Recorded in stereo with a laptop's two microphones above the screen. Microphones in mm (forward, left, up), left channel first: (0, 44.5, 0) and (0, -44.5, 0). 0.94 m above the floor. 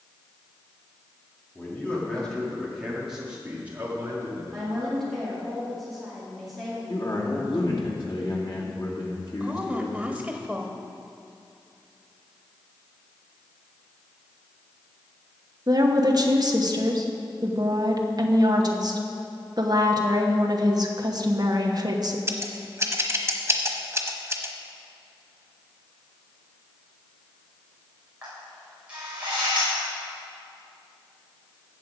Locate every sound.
1.6 s a man speaking: 20° left (ahead or behind), 2.5 m; by 4.4 s 30° right (ahead or behind), 2.5 m
4.5 s a woman speaking: centre (ahead or behind), 2 m
6.9 s a man speaking: 50° left (ahead or behind), 2.5 m
9.4 s a woman speaking: 10° right (ahead or behind), 1.2 m
15.7 s a woman speaking: 45° right (ahead or behind), 1.1 m
22.3 s scissors: 30° right (ahead or behind), 1.3 m
28.2 s a camera shutter: 15° right (ahead or behind), 4 m